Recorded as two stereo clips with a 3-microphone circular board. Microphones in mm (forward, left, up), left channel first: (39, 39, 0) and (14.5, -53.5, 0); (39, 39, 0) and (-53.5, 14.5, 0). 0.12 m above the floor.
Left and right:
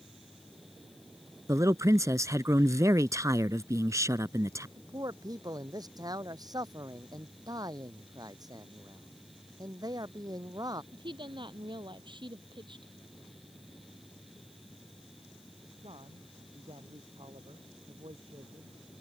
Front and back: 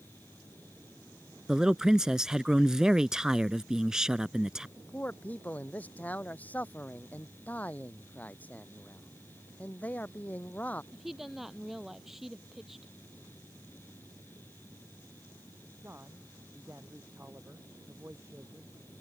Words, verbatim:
The little princess had grown very tired of being shut up in the town. Poor people in this town are suffering and dying, cried Samuel. And they are being robbed. If he'd done that in real life, she'd have pitched him. John, began Reese Tolliver, the voice filter.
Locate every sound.
1.5 s a man speaking: 85° right
4.8 s a man speaking: 60° right
10.9 s a woman speaking: 80° right
15.8 s a man speaking: 100° right